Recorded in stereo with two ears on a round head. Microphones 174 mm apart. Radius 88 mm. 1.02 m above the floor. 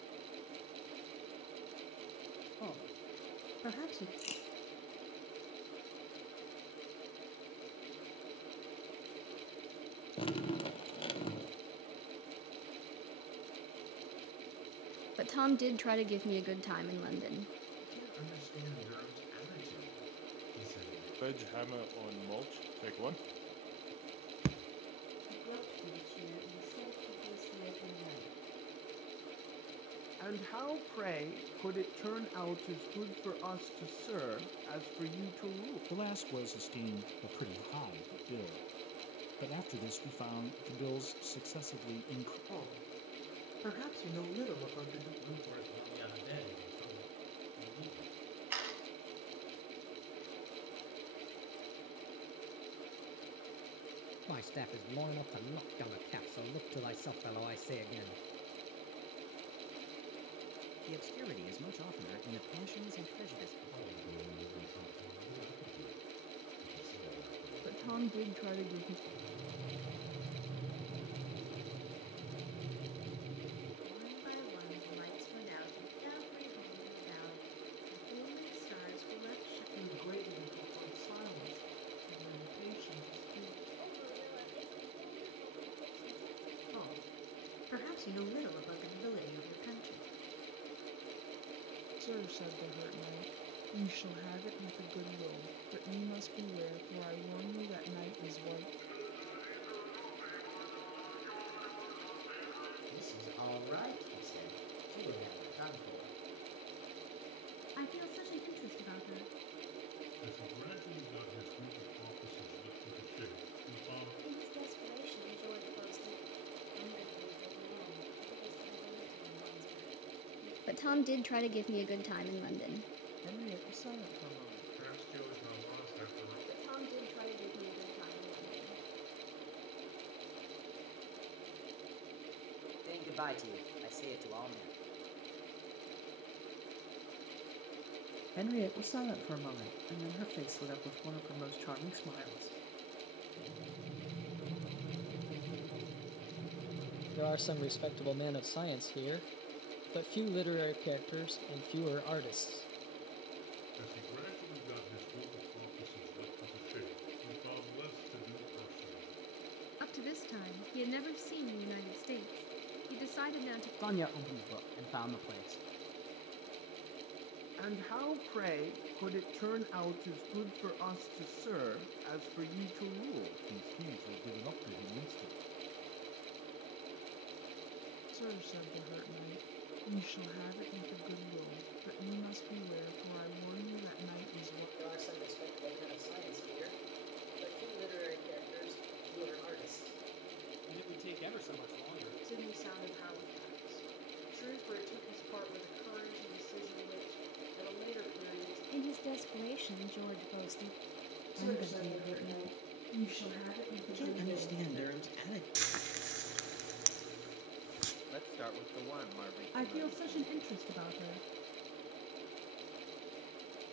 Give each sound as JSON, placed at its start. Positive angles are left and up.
{"t": 2.6, "sound": "a woman speaking", "side_deg": 15, "distance_m": 2.0}
{"t": 4.2, "sound": "a crack", "side_deg": 35, "distance_m": 1.5}
{"t": 10.2, "sound": "dripping", "side_deg": 30, "distance_m": 0.9}
{"t": 15.2, "sound": "a woman speaking", "side_deg": -55, "distance_m": 1.0}
{"t": 17.8, "sound": "a man speaking", "side_deg": 90, "distance_m": 4.0}
{"t": 21.2, "sound": "hammering", "side_deg": -35, "distance_m": 0.9}
{"t": 25.3, "sound": "a woman speaking", "side_deg": 35, "distance_m": 7.0}
{"t": 30.2, "sound": "a man speaking", "side_deg": 5, "distance_m": 1.0}
{"t": 35.9, "sound": "a man speaking", "side_deg": 30, "distance_m": 0.7}
{"t": 42.5, "sound": "a woman speaking", "side_deg": 15, "distance_m": 3.5}
{"t": 45.2, "sound": "a man speaking", "side_deg": 60, "distance_m": 5.5}
{"t": 48.5, "sound": "a camera shutter", "side_deg": -10, "distance_m": 4.5}
{"t": 54.3, "sound": "a man speaking", "side_deg": 45, "distance_m": 0.6}
{"t": 60.9, "sound": "a man speaking", "side_deg": -50, "distance_m": 0.9}
{"t": 63.6, "sound": "a man speaking", "side_deg": 40, "distance_m": 10.0}
{"t": 67.7, "sound": "a woman speaking", "side_deg": -55, "distance_m": 0.8}
{"t": 69.1, "sound": "breathing", "side_deg": -25, "distance_m": 6.5}
{"t": 73.8, "sound": "a woman speaking", "side_deg": 65, "distance_m": 3.0}
{"t": 79.8, "sound": "a woman speaking", "side_deg": 75, "distance_m": 3.5}
{"t": 83.8, "sound": "a woman speaking", "side_deg": -35, "distance_m": 6.0}
{"t": 86.7, "sound": "a woman speaking", "side_deg": 75, "distance_m": 3.5}
{"t": 92.0, "sound": "a woman speaking", "side_deg": -55, "distance_m": 1.0}
{"t": 98.8, "sound": "singing", "side_deg": 25, "distance_m": 9.0}
{"t": 102.9, "sound": "a man speaking", "side_deg": 85, "distance_m": 5.0}
{"t": 107.8, "sound": "a woman speaking", "side_deg": 65, "distance_m": 1.5}
{"t": 110.2, "sound": "a man speaking", "side_deg": 30, "distance_m": 6.5}
{"t": 114.2, "sound": "a woman speaking", "side_deg": -40, "distance_m": 4.0}
{"t": 120.7, "sound": "a woman speaking", "side_deg": 45, "distance_m": 0.7}
{"t": 123.2, "sound": "a woman speaking", "side_deg": -15, "distance_m": 2.0}
{"t": 124.8, "sound": "a man speaking", "side_deg": 55, "distance_m": 4.5}
{"t": 126.5, "sound": "a woman speaking", "side_deg": -55, "distance_m": 3.5}
{"t": 132.9, "sound": "a man speaking", "side_deg": -15, "distance_m": 3.0}
{"t": 138.4, "sound": "a woman speaking", "side_deg": 10, "distance_m": 1.6}
{"t": 143.4, "sound": "breathing", "side_deg": 30, "distance_m": 8.5}
{"t": 147.2, "sound": "a man speaking", "side_deg": 25, "distance_m": 0.7}
{"t": 153.8, "sound": "a man speaking", "side_deg": 65, "distance_m": 3.5}
{"t": 159.8, "sound": "a woman speaking", "side_deg": 60, "distance_m": 0.9}
{"t": 163.8, "sound": "a man speaking", "side_deg": 20, "distance_m": 0.7}
{"t": 167.6, "sound": "a man speaking", "side_deg": -60, "distance_m": 1.0}
{"t": 173.5, "sound": "a man speaking", "side_deg": -40, "distance_m": 1.1}
{"t": 178.1, "sound": "a woman speaking", "side_deg": 80, "distance_m": 0.9}
{"t": 184.8, "sound": "a man speaking", "side_deg": -10, "distance_m": 5.5}
{"t": 190.7, "sound": "a man speaking", "side_deg": 30, "distance_m": 2.0}
{"t": 192.2, "sound": "a woman speaking", "side_deg": 20, "distance_m": 4.0}
{"t": 198.7, "sound": "a woman speaking", "side_deg": 40, "distance_m": 1.2}
{"t": 201.3, "sound": "a woman speaking", "side_deg": 45, "distance_m": 6.5}
{"t": 203.9, "sound": "a man speaking", "side_deg": 35, "distance_m": 2.0}
{"t": 205.6, "sound": "frying", "side_deg": -65, "distance_m": 1.6}
{"t": 208.1, "sound": "a man speaking", "side_deg": 5, "distance_m": 1.8}
{"t": 209.5, "sound": "a woman speaking", "side_deg": -55, "distance_m": 1.2}